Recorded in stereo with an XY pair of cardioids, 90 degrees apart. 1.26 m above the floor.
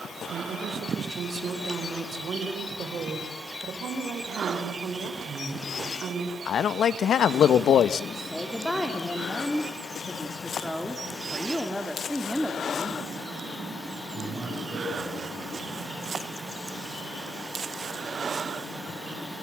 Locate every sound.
0.3 s a woman speaking: 60° right, 4.5 m
6.5 s a man speaking: 65° left, 1.2 m
8.2 s a woman speaking: straight ahead, 3 m
14.1 s a man speaking: 45° right, 9.5 m